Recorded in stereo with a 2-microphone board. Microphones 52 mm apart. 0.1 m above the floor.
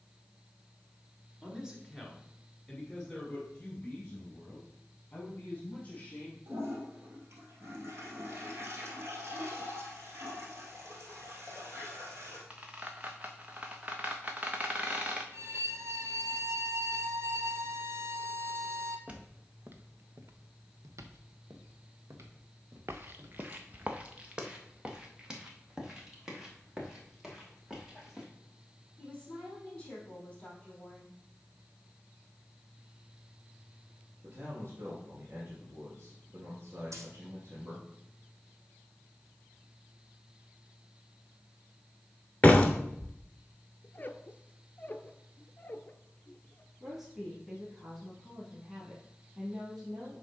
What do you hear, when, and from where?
1.4 s a man speaking: 15° right (ahead or behind), 1.6 m; by 6.4 s 25° left (ahead or behind), 3.5 m
6.5 s a toilet flushing: 60° right (ahead or behind), 2 m
12.5 s a squeak: 30° right (ahead or behind), 1.0 m
15.3 s a violin: 70° right (ahead or behind), 0.7 m
19.1 s footsteps: 25° right (ahead or behind), 1.3 m; by 23.9 s 45° right (ahead or behind), 2.5 m
22.9 s footsteps: 50° right (ahead or behind), 0.6 m; by 28.3 s 5° right (ahead or behind), 3 m
29.0 s a woman speaking: 20° left (ahead or behind), 3.5 m
34.2 s a man speaking: 45° right (ahead or behind), 2 m
36.9 s a dropped coin: 80° right, 1.0 m
42.4 s a door slam: 25° left (ahead or behind), 0.8 m
43.8 s a squeak: 35° left (ahead or behind), 0.5 m
46.8 s a woman speaking: 5° right (ahead or behind), 2.5 m